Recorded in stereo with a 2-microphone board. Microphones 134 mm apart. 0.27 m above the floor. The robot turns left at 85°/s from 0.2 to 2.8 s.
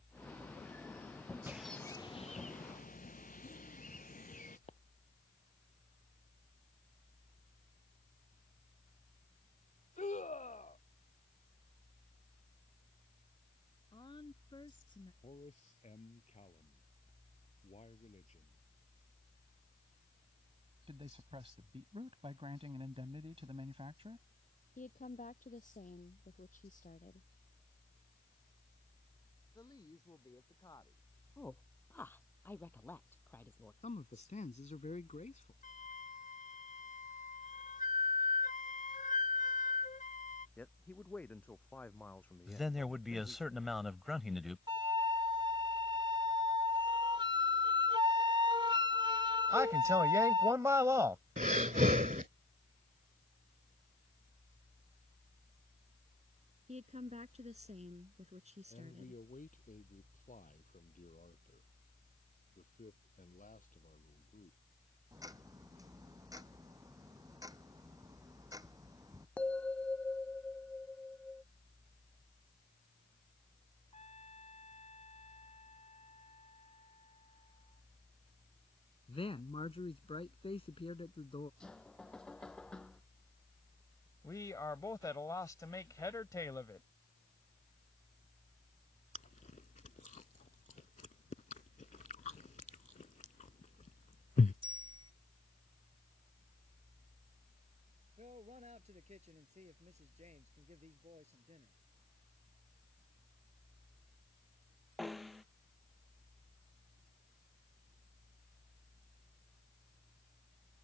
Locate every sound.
1.5 s a bird: 165° right; by 4.6 s 80° left
4.7 s a pop: 50° left (ahead or behind)
10.0 s a scream: 65° left (ahead or behind)
13.9 s a woman speaking: 35° left (ahead or behind)
15.2 s a man speaking: 55° left (ahead or behind)
20.9 s a man speaking: 45° right (ahead or behind)
24.8 s a woman speaking: 75° left (ahead or behind)
29.6 s a woman speaking: 30° left (ahead or behind)
31.4 s a woman speaking: 15° left (ahead or behind)
33.8 s a man speaking: 60° left (ahead or behind)
35.6 s a flute: 75° left (ahead or behind)
40.6 s a man speaking: 10° left (ahead or behind)
42.5 s a man speaking: centre (ahead or behind)
44.7 s a flute: 35° right (ahead or behind)
49.5 s a man speaking: 20° right (ahead or behind)
51.4 s breathing: 70° right (ahead or behind)
56.7 s a woman speaking: 55° right (ahead or behind)
58.7 s a man speaking: 75° left (ahead or behind)
65.1 s ticking: 25° right (ahead or behind)
69.4 s a bell: 10° left (ahead or behind)
73.9 s a trumpet: 55° left (ahead or behind)
79.1 s a man speaking: 45° left (ahead or behind)
81.6 s knocking: 5° left (ahead or behind)
84.2 s a man speaking: 25° left (ahead or behind)
89.2 s chewing: 65° left (ahead or behind)
94.6 s a bicycle bell: 35° right (ahead or behind)
98.2 s a man speaking: 55° right (ahead or behind)
105.0 s a snare drum: centre (ahead or behind)